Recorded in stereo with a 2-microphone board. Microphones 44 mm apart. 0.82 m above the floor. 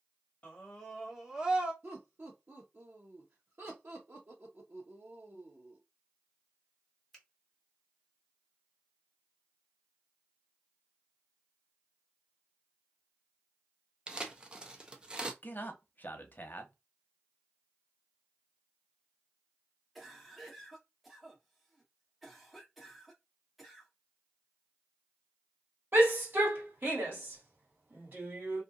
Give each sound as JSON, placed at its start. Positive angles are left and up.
{"t": 0.4, "sound": "a scream", "side_deg": 25, "distance_m": 1.1}
{"t": 1.8, "sound": "laughter", "side_deg": -55, "distance_m": 0.8}
{"t": 7.1, "sound": "a finger snap", "side_deg": 5, "distance_m": 1.7}
{"t": 14.1, "sound": "tearing paper", "side_deg": -20, "distance_m": 0.6}
{"t": 15.4, "sound": "a man speaking", "side_deg": 40, "distance_m": 0.8}
{"t": 19.9, "sound": "a cough", "side_deg": 0, "distance_m": 1.3}
{"t": 25.9, "sound": "a shout", "side_deg": -45, "distance_m": 2.0}